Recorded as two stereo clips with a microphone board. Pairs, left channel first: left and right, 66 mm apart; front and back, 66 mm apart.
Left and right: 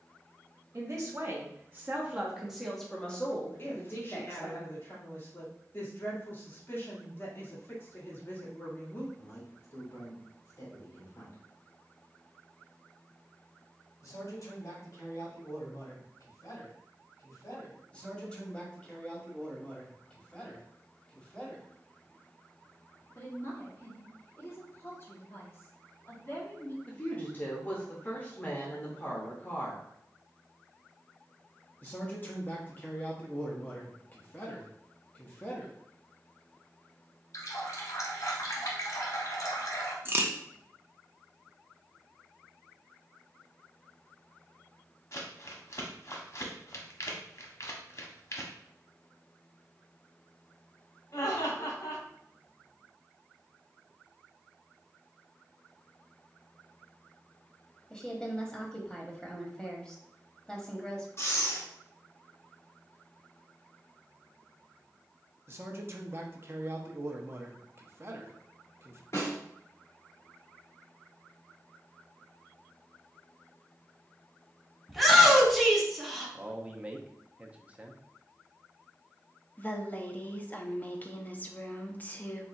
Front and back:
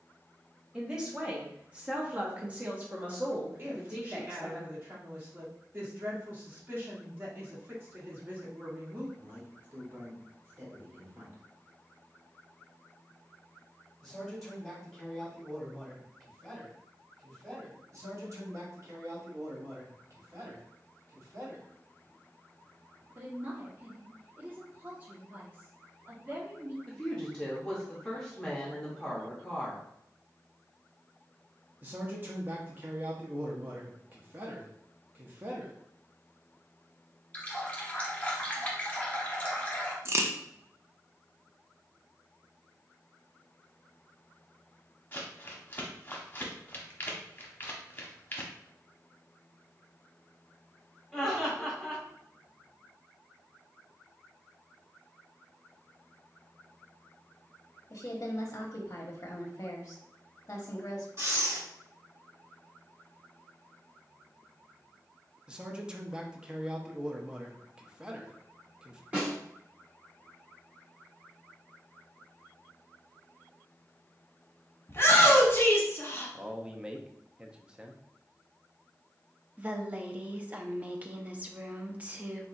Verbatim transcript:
In this way, self-love conceals from us all the If, she defects that added with a tremulous lip, this dreadful suspicion that is affixed to his visit were removed. The light still burned steadily in front. The sergeant turned back to carry out the order, muttered, Confederate, Confederate. The sergeant turned back to carry out the order, muttered, Confederate, Confederate. But in my opinion, it is a paltry device, a very neat... The fugitive was the first man in the parlor car. The sergeant turned back to carry out the order, muttered, Confederate, Confederate. If she had been less occupied with her own affairs, less engrossed... The sergeant turned back to carry out the order, muttered, Confederate, Confederate. Oh, jeez! All we make, answered Sam. The ladies are making this room too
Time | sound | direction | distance
0.7 | a man speaking | 110° right | 1.5 m
3.6 | a woman speaking | 135° left | 1.7 m
9.2 | a man speaking | 120° left | 2.5 m
14.0 | a man speaking | 95° left | 2 m
17.9 | a man speaking | 160° left | 1.7 m
23.1 | a woman speaking | 125° left | 1.4 m
26.9 | a woman speaking | 70° left | 0.8 m
31.8 | a man speaking | 135° left | 0.6 m
37.3 | a running tap | 70° left | 1.2 m
40.0 | a crack | 140° right | 0.6 m
45.1 | crumpling | 55° left | 0.9 m
51.1 | laughter | 95° left | 1.9 m
57.9 | a woman speaking | 15° left | 0.7 m
61.2 | breathing | 135° left | 2.5 m
65.5 | a man speaking | 110° right | 0.7 m
69.1 | a snare drum | 115° left | 1.8 m
74.9 | a shout | straight ahead | 1.1 m
76.3 | a man speaking | 125° right | 0.5 m
79.6 | a woman speaking | 130° left | 0.6 m